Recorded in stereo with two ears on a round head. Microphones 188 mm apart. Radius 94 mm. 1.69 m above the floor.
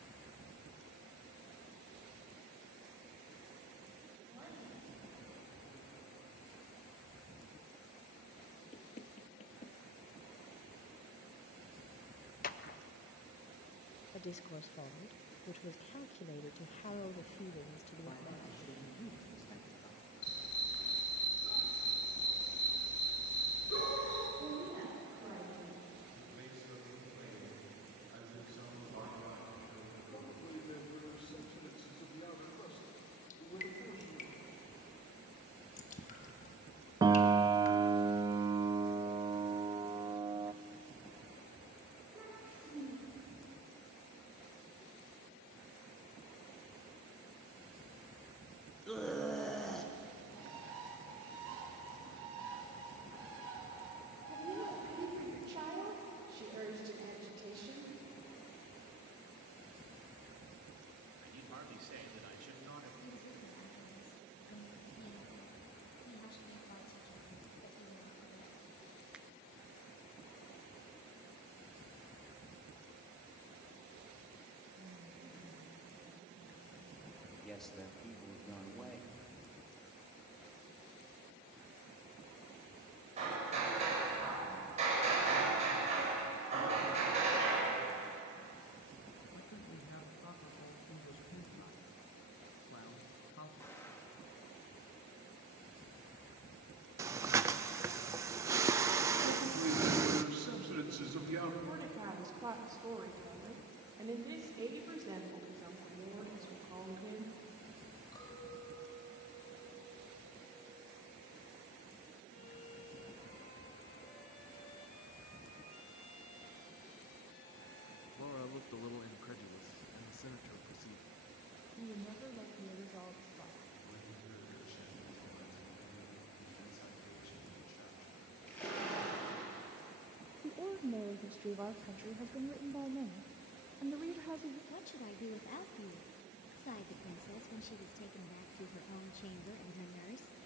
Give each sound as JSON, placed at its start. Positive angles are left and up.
{"t": 4.3, "sound": "a woman speaking", "side_deg": -15, "distance_m": 7.5}
{"t": 8.7, "sound": "knocking", "side_deg": 30, "distance_m": 0.6}
{"t": 12.4, "sound": "a clap", "side_deg": 45, "distance_m": 0.7}
{"t": 14.1, "sound": "a woman speaking", "side_deg": 35, "distance_m": 0.6}
{"t": 18.1, "sound": "a man speaking", "side_deg": 25, "distance_m": 2.5}
{"t": 20.2, "sound": "a dog barking", "side_deg": 60, "distance_m": 7.0}
{"t": 24.4, "sound": "a woman speaking", "side_deg": -15, "distance_m": 9.5}
{"t": 26.1, "sound": "a man speaking", "side_deg": -50, "distance_m": 8.0}
{"t": 30.1, "sound": "a man speaking", "side_deg": 30, "distance_m": 4.0}
{"t": 33.3, "sound": "dripping", "side_deg": 35, "distance_m": 1.1}
{"t": 37.0, "sound": "a piano", "side_deg": -20, "distance_m": 0.5}
{"t": 42.0, "sound": "a child speaking", "side_deg": -10, "distance_m": 5.5}
{"t": 48.9, "sound": "a scream", "side_deg": 0, "distance_m": 1.5}
{"t": 50.2, "sound": "a bird", "side_deg": -75, "distance_m": 5.5}
{"t": 54.3, "sound": "a woman speaking", "side_deg": -30, "distance_m": 4.5}
{"t": 61.2, "sound": "a man speaking", "side_deg": -80, "distance_m": 2.5}
{"t": 63.0, "sound": "a woman speaking", "side_deg": 50, "distance_m": 2.5}
{"t": 69.1, "sound": "a finger snap", "side_deg": -5, "distance_m": 0.5}
{"t": 74.7, "sound": "a woman speaking", "side_deg": -55, "distance_m": 9.5}
{"t": 77.2, "sound": "a man speaking", "side_deg": 0, "distance_m": 2.5}
{"t": 83.2, "sound": "hammering", "side_deg": -30, "distance_m": 7.5}
{"t": 89.3, "sound": "a man speaking", "side_deg": 60, "distance_m": 1.7}
{"t": 93.6, "sound": "an explosion", "side_deg": 10, "distance_m": 1.5}
{"t": 97.0, "sound": "breathing", "side_deg": -15, "distance_m": 0.6}
{"t": 99.2, "sound": "a man speaking", "side_deg": -85, "distance_m": 3.5}
{"t": 101.6, "sound": "a woman speaking", "side_deg": -20, "distance_m": 3.0}
{"t": 108.1, "sound": "a clink", "side_deg": 20, "distance_m": 4.0}
{"t": 112.3, "sound": "a violin", "side_deg": 45, "distance_m": 3.0}
{"t": 118.2, "sound": "a man speaking", "side_deg": 65, "distance_m": 0.5}
{"t": 121.8, "sound": "a woman speaking", "side_deg": 5, "distance_m": 1.3}
{"t": 123.6, "sound": "a man speaking", "side_deg": 70, "distance_m": 4.0}
{"t": 128.5, "sound": "a splash", "side_deg": 5, "distance_m": 7.0}
{"t": 130.4, "sound": "a woman speaking", "side_deg": -10, "distance_m": 0.5}
{"t": 134.7, "sound": "a woman speaking", "side_deg": 35, "distance_m": 0.7}